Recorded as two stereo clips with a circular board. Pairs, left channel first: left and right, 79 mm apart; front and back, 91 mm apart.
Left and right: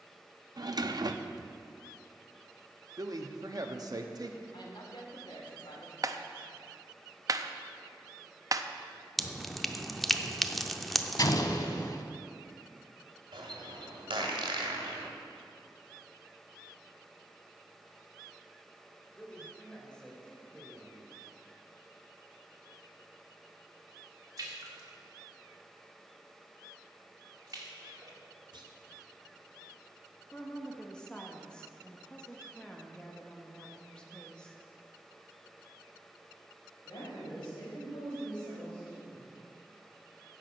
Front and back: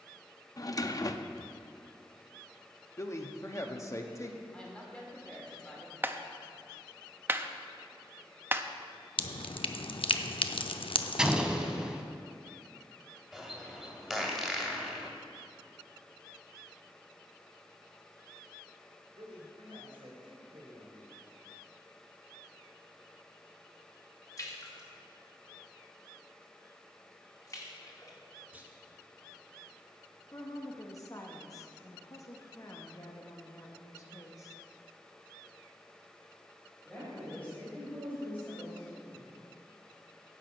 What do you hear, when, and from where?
0.6 s a drawer: 50° right, 0.5 m
3.0 s a man speaking: 55° right, 0.9 m
4.5 s a woman speaking: 80° left, 2 m
6.0 s a clap: 120° right, 0.5 m
9.2 s dripping: 5° left, 0.5 m
11.2 s an explosion: 100° left, 0.9 m
13.3 s a bird: 90° right, 1.9 m
19.2 s a man speaking: 170° left, 3.5 m
24.4 s a splash: 50° right, 2.0 m
28.5 s a clunk: 105° right, 1.5 m
30.3 s a woman speaking: 20° left, 1.0 m
36.8 s a woman speaking: 75° left, 4 m